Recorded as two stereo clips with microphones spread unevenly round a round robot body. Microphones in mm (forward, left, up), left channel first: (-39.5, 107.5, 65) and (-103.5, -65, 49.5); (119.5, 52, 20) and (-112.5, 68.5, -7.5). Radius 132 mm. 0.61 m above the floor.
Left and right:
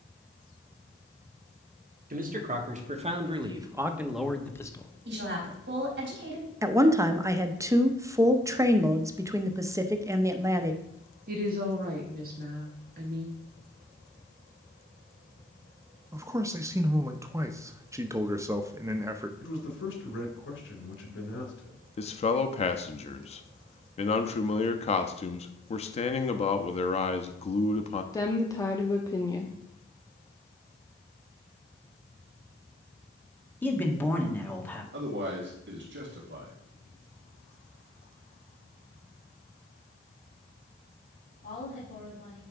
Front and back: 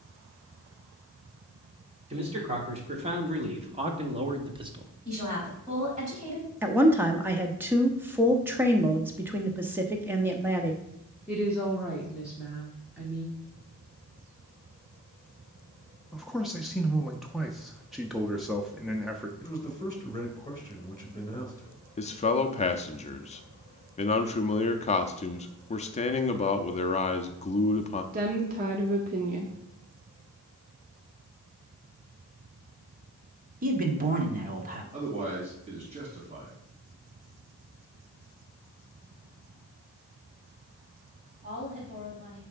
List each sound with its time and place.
2.1 s a man speaking: 125° right, 1.6 m; by 4.9 s 130° left, 1.1 m
5.0 s a woman speaking: 120° right, 3.5 m
6.6 s a woman speaking: 135° right, 0.8 m
11.3 s a woman speaking: 105° right, 1.2 m
16.1 s a man speaking: 115° right, 0.5 m
19.4 s a man speaking: 70° left, 2.5 m
22.0 s a man speaking: 45° left, 0.6 m
28.1 s a woman speaking: 140° left, 0.9 m
33.6 s a man speaking: 150° left, 1.7 m
34.9 s a man speaking: 120° right, 3 m
41.4 s a woman speaking: 115° left, 4 m